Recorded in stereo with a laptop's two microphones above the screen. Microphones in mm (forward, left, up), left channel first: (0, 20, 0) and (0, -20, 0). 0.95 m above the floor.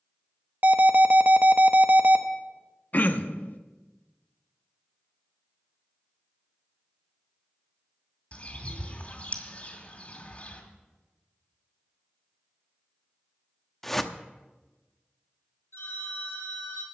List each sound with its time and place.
0.6 s an alarm: 45° right (ahead or behind), 0.9 m
2.9 s throat clearing: 45° left (ahead or behind), 0.7 m
8.3 s a bird: 40° left (ahead or behind), 2 m
13.8 s a whoosh: 10° left (ahead or behind), 0.8 m
15.7 s a phone ringing: 85° left, 6 m